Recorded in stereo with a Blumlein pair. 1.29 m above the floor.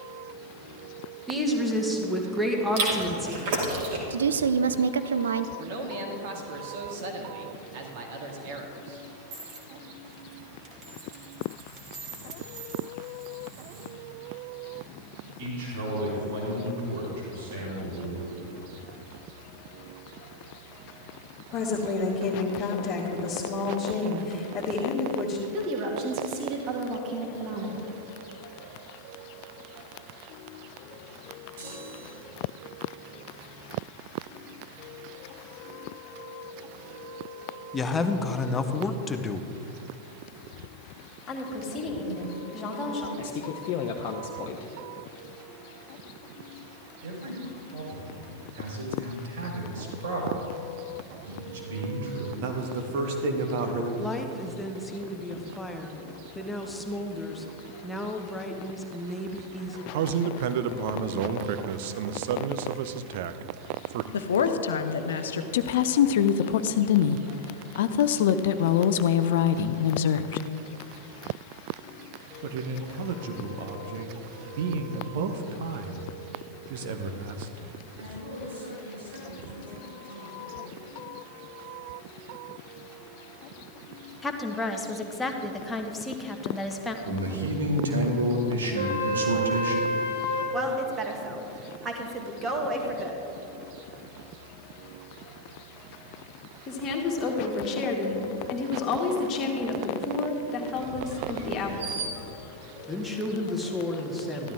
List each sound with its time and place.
1.3 s a woman speaking: 5° right, 1.8 m
2.8 s chewing: 50° right, 2.5 m
4.1 s a woman speaking: 65° right, 0.5 m
5.6 s a man speaking: 50° right, 2.0 m
9.3 s a dropped coin: 35° right, 2.5 m
15.4 s a man speaking: 50° right, 4 m
21.5 s a woman speaking: 35° left, 1.8 m
25.5 s a woman speaking: 40° right, 2 m
31.6 s a chime: 55° right, 4 m
37.7 s a man speaking: 15° left, 0.9 m
41.3 s a woman speaking: 15° left, 2.5 m
43.2 s a man speaking: 40° left, 0.9 m
47.0 s a man speaking: 60° right, 4 m
52.4 s a man speaking: 50° right, 1.7 m
54.0 s a woman speaking: 5° left, 1.1 m
59.9 s a man speaking: 50° right, 0.7 m
64.1 s a woman speaking: 65° left, 0.9 m
65.5 s a woman speaking: 55° left, 0.5 m
72.4 s a man speaking: 50° right, 1.0 m
78.0 s a woman speaking: 60° right, 4.5 m
84.2 s a woman speaking: 10° left, 1.2 m
87.0 s a man speaking: 70° right, 2 m
88.8 s a flute: 65° right, 4.5 m
90.5 s a woman speaking: 20° right, 1.8 m
96.7 s a woman speaking: 30° left, 2 m
100.7 s a squeak: 50° right, 2 m
102.9 s a man speaking: straight ahead, 1.8 m